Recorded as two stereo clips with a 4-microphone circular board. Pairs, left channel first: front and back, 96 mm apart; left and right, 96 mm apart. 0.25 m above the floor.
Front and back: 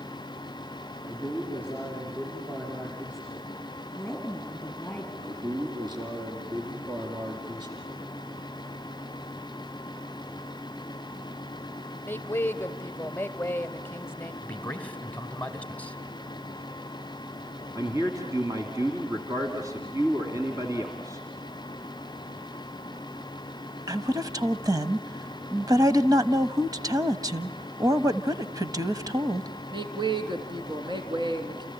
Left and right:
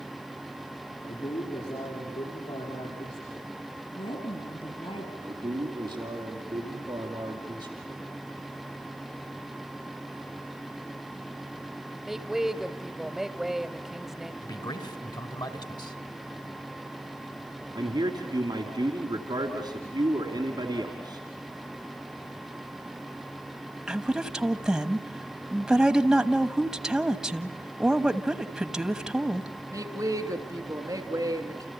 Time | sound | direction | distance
1.0 | a man speaking | 105° left | 10 m
3.9 | a woman speaking | 80° left | 5.5 m
5.2 | a man speaking | 140° right | 8.5 m
12.1 | a woman speaking | 5° right | 1.0 m
14.4 | a man speaking | 70° left | 1.7 m
17.8 | a man speaking | 130° right | 2.5 m
23.9 | a woman speaking | 170° right | 1.2 m
29.7 | a woman speaking | 145° right | 3 m